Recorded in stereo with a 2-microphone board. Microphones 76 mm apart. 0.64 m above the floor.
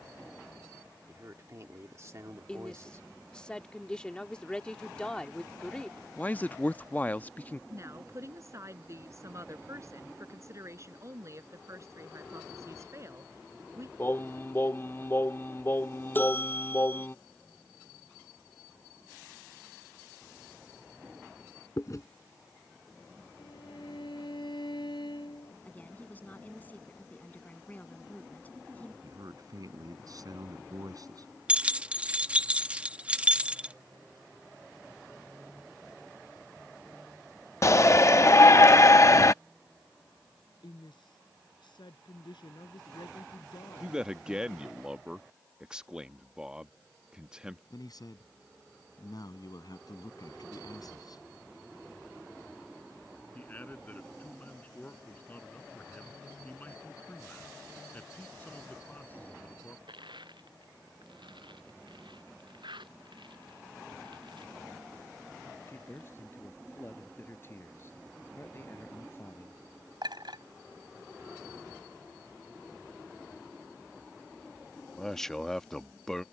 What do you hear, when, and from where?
1.1 s a man speaking: 40° right (ahead or behind)
2.5 s a woman speaking: 10° left (ahead or behind)
6.2 s a man speaking: 20° left (ahead or behind)
7.7 s a woman speaking: 40° right (ahead or behind)
14.0 s singing: 35° left (ahead or behind)
16.1 s a bell: 25° left (ahead or behind)
21.8 s chewing: 45° left (ahead or behind)
23.4 s a violin: 80° left
25.6 s a woman speaking: 20° left (ahead or behind)
29.0 s a man speaking: 50° right (ahead or behind)
31.5 s keys jangling: 15° right (ahead or behind)
37.6 s a shout: 40° left (ahead or behind)
40.6 s a woman speaking: 80° left
43.8 s a man speaking: 10° right (ahead or behind)
47.7 s a man speaking: 60° left (ahead or behind)
53.4 s a man speaking: 20° left (ahead or behind)
59.9 s crushing: 90° right
65.7 s a man speaking: 30° left (ahead or behind)
70.0 s a clink: 70° right (ahead or behind)
75.0 s a man speaking: 5° left (ahead or behind)